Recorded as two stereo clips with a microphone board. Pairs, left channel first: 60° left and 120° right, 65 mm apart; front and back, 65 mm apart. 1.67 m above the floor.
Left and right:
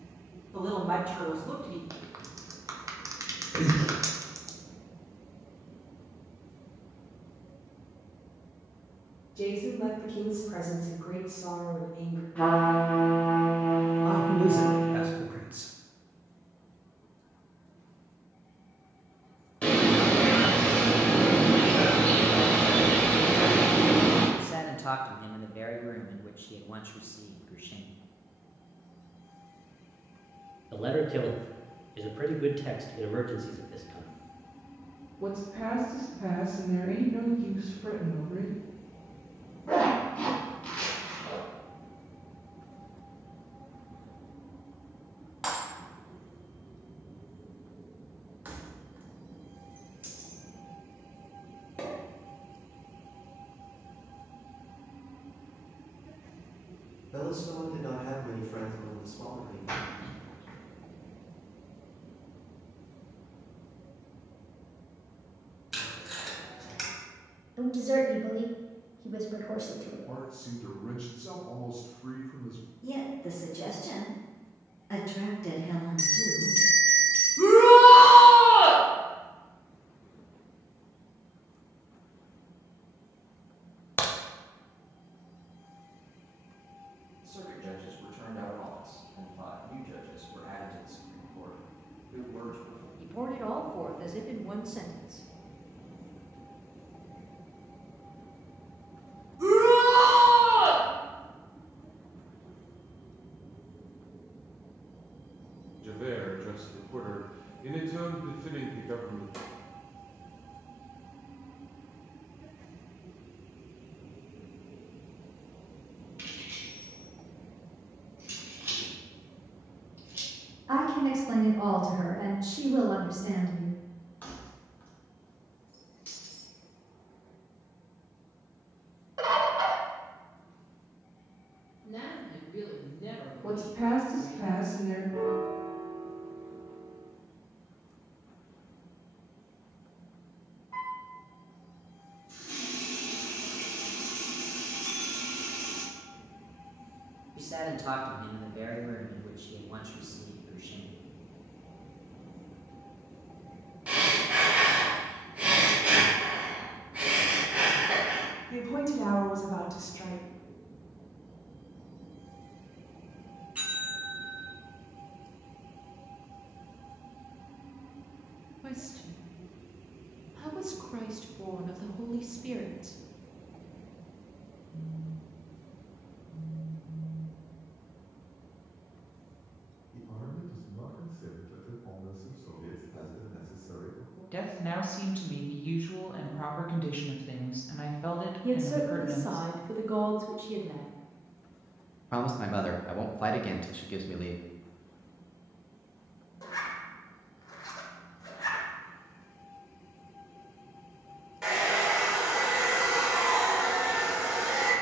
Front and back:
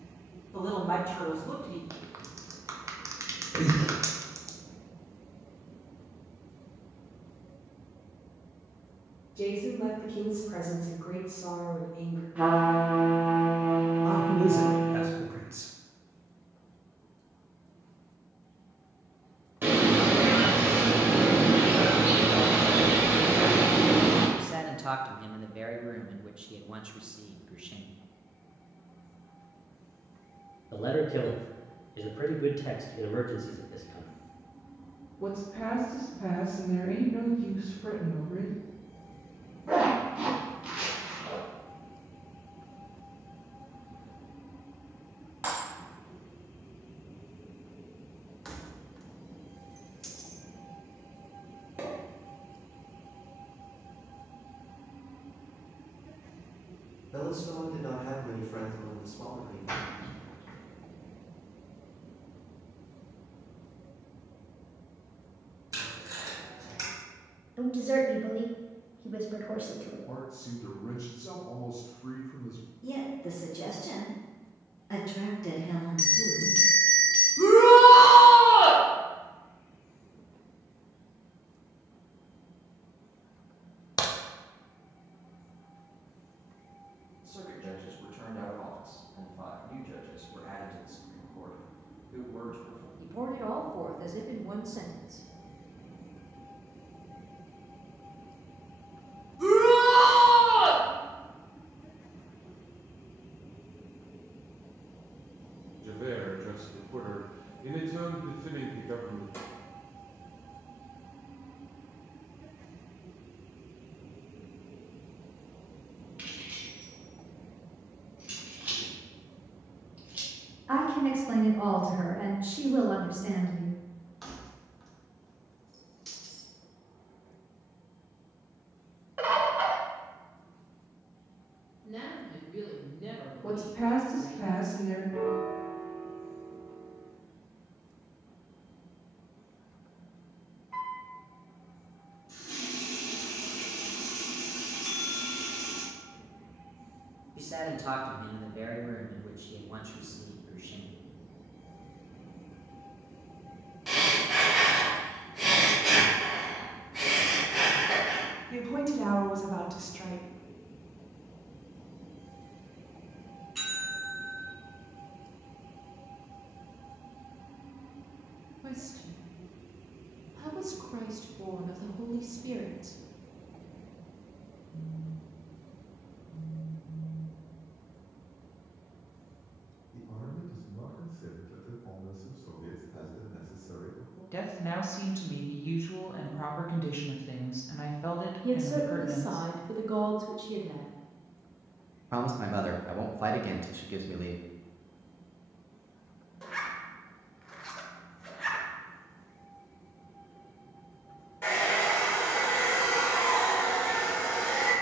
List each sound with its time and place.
0.5 s a woman speaking: 55° right, 1.7 m
1.9 s a crack: 145° right, 0.5 m
3.5 s breathing: 35° left, 0.9 m
9.3 s a woman speaking: 35° left, 1.4 m
12.3 s a trumpet: 120° left, 0.8 m
14.0 s a man speaking: 170° right, 0.5 m
19.6 s a bird: 125° left, 1.3 m
24.4 s a man speaking: 110° left, 0.5 m
30.7 s a man speaking: 30° right, 0.8 m
35.2 s a woman speaking: 60° right, 1.1 m
39.7 s a zipper: 110° left, 1.4 m
45.4 s breaking glass: 155° left, 1.8 m
48.5 s keys jangling: 80° right, 0.6 m
51.8 s a pop: 125° left, 1.1 m
57.1 s a man speaking: 45° left, 2 m
59.7 s a splash: 25° left, 2 m
65.7 s tape being pulled: 150° left, 1.2 m
67.6 s a woman speaking: 120° right, 1.0 m
70.1 s a man speaking: 15° right, 0.7 m
72.8 s a woman speaking: 20° left, 1.9 m
76.0 s a bell: 80° right, 2.0 m
77.4 s a shout: straight ahead, 1.1 m
84.0 s a crack: 5° left, 0.5 m
87.2 s a man speaking: 115° right, 0.9 m
93.0 s a woman speaking: 160° left, 0.7 m
99.4 s a shout: 90° right, 1.1 m
105.8 s a man speaking: 170° left, 0.6 m
109.3 s a snare drum: 35° right, 1.9 m
116.2 s keys jangling: 130° right, 1.0 m
120.7 s a woman speaking: 115° right, 1.1 m
124.2 s keys jangling: 85° left, 0.9 m
129.2 s a bird: 120° right, 0.7 m
131.8 s a woman speaking: 95° left, 1.0 m
133.4 s a woman speaking: 60° right, 1.4 m
135.1 s a piano: 115° right, 0.5 m
140.7 s a piano: 85° left, 1.3 m
142.3 s a running tap: 10° left, 2 m
144.8 s a bell: 95° right, 0.9 m
147.4 s a man speaking: 140° right, 1.0 m
153.9 s breathing: 90° right, 0.8 m
158.5 s a woman speaking: 90° left, 0.9 m
163.6 s a bell: 90° right, 1.2 m
168.6 s a woman speaking: 160° left, 0.7 m
174.7 s a phone buzzing: 15° right, 1.5 m
179.9 s a man speaking: 5° left, 2 m
184.3 s a woman speaking: 10° left, 0.7 m
188.4 s a woman speaking: 170° right, 0.7 m
192.1 s a man speaking: 130° left, 0.5 m
196.4 s a zipper: 80° left, 0.6 m
201.4 s a hair dryer: 45° right, 1.8 m